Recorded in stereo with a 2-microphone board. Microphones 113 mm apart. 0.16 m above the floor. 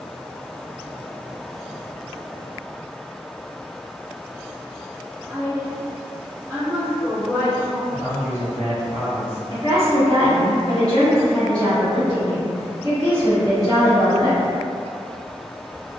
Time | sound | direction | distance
5.3 | a woman speaking | 30° right (ahead or behind) | 1.4 m
7.9 | a man speaking | 15° right (ahead or behind) | 1.5 m
9.5 | a woman speaking | 30° right (ahead or behind) | 2.0 m